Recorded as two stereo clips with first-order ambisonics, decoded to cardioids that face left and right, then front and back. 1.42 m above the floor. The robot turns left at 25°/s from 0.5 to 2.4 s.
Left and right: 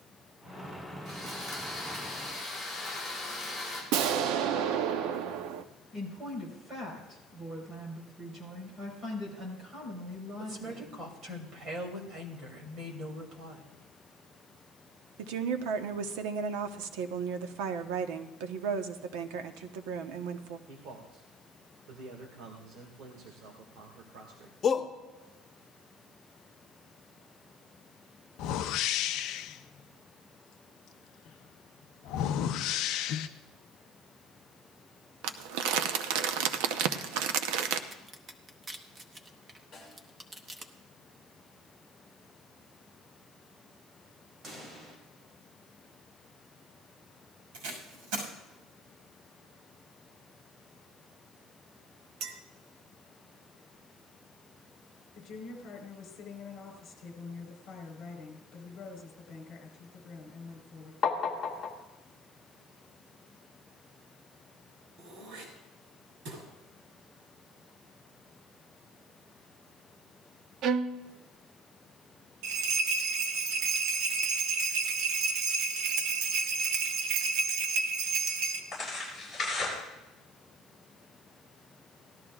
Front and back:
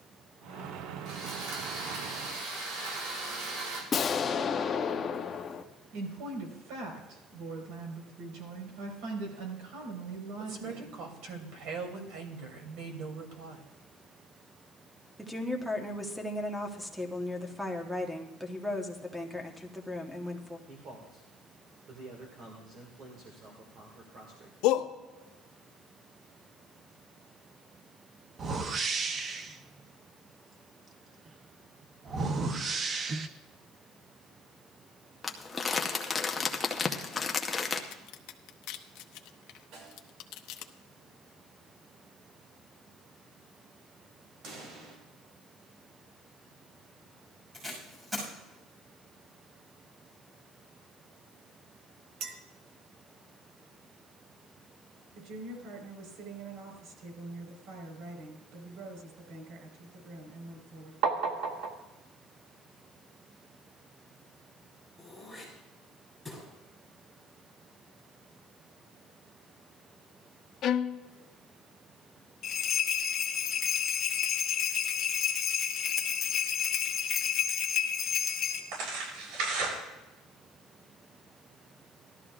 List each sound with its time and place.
1.1 s sawing: 145° right, 5.5 m; by 3.8 s straight behind, 5.5 m
3.9 s an explosion: 65° right, 0.7 m
5.9 s a woman speaking: 165° right, 4.5 m
10.4 s a woman speaking: 150° right, 3 m
15.2 s a woman speaking: 90° right, 1.1 m
20.7 s a man speaking: 125° right, 1.8 m
24.6 s a shout: 25° left, 0.9 m
28.4 s a whoosh: 120° left, 0.6 m
35.2 s crumpling: 75° right, 0.8 m
37.9 s a crack: 20° right, 0.8 m
39.7 s a snare drum: 165° left, 6 m
44.4 s a pop: 150° right, 2.5 m
47.5 s tape being pulled: 100° right, 6 m
52.2 s a clink: 135° right, 1.0 m
55.1 s a woman speaking: 145° left, 4 m
61.0 s tapping: 150° left, 1.3 m
65.0 s throat clearing: 95° right, 5 m
70.6 s a violin: 50° right, 0.6 m
72.4 s a bell: 60° right, 0.9 m
78.7 s tearing paper: 175° left, 7 m